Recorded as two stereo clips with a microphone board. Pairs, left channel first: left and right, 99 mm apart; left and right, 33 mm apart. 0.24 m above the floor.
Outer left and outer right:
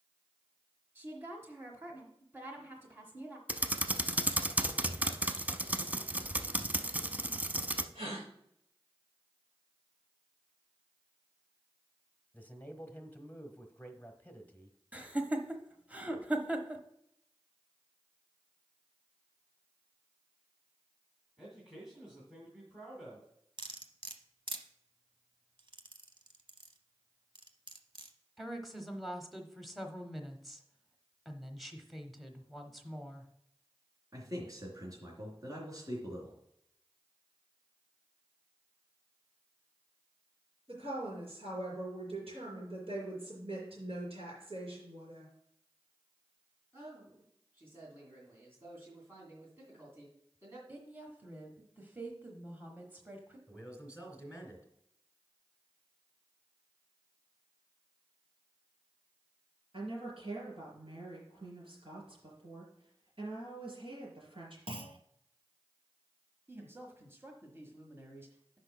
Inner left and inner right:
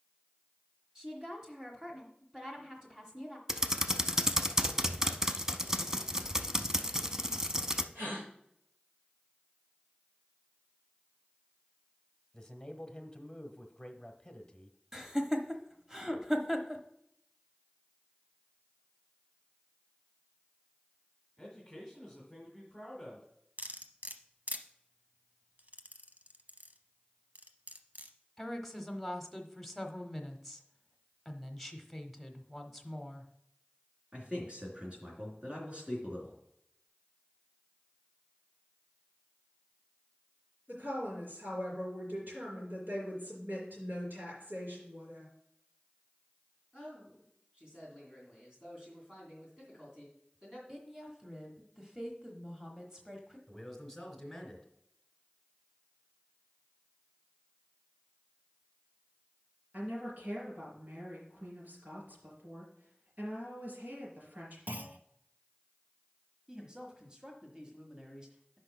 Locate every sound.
0.9 s a woman speaking: 20° right (ahead or behind), 1.3 m
3.5 s typing on a keyboard: 15° right (ahead or behind), 0.6 m
8.0 s a gasp: 75° right (ahead or behind), 4 m
12.3 s a man speaking: 20° left (ahead or behind), 1.1 m
14.9 s laughter: 15° right (ahead or behind), 1.0 m
21.4 s a man speaking: 5° right (ahead or behind), 2.0 m
23.6 s cutlery clinking: 55° right (ahead or behind), 0.8 m
28.4 s a woman speaking: centre (ahead or behind), 1.0 m
34.1 s a man speaking: 35° right (ahead or behind), 3.5 m
40.7 s a woman speaking: 70° right (ahead or behind), 4.5 m
46.7 s a man speaking: 25° right (ahead or behind), 2.5 m
50.7 s a woman speaking: 20° right (ahead or behind), 1.4 m
53.5 s a man speaking: 10° right (ahead or behind), 1.8 m
59.7 s a woman speaking: 60° right (ahead or behind), 4 m
64.7 s a clunk: 65° right (ahead or behind), 0.7 m
66.5 s a man speaking: 25° right (ahead or behind), 1.4 m